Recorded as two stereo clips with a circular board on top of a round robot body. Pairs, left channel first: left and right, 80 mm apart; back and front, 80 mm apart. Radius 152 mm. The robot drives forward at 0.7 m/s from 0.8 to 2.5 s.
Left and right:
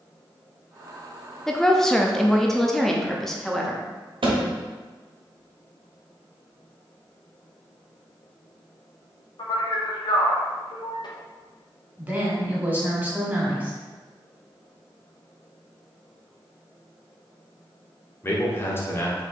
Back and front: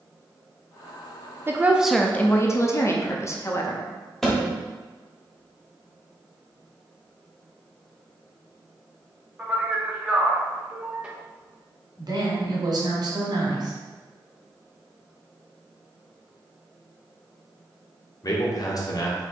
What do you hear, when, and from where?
1.5 s a woman speaking: 10° left, 0.7 m; by 3.9 s 175° left, 0.8 m
4.2 s a thud: 95° right, 1.1 m
9.4 s a man speaking: 75° left, 1.4 m
12.0 s a woman speaking: 20° right, 1.8 m
18.2 s a man speaking: 145° left, 1.3 m